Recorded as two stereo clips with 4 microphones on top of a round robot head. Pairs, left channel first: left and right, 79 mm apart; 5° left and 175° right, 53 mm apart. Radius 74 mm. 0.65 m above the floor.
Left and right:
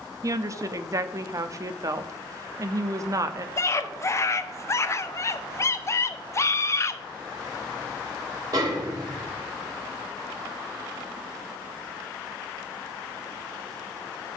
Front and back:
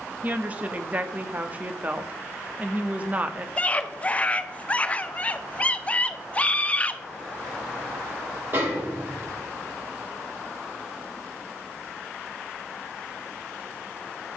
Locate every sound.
0.2 s a woman speaking: 120° right, 0.8 m
3.6 s a scream: 60° left, 1.0 m
8.5 s a snare drum: 130° right, 2.5 m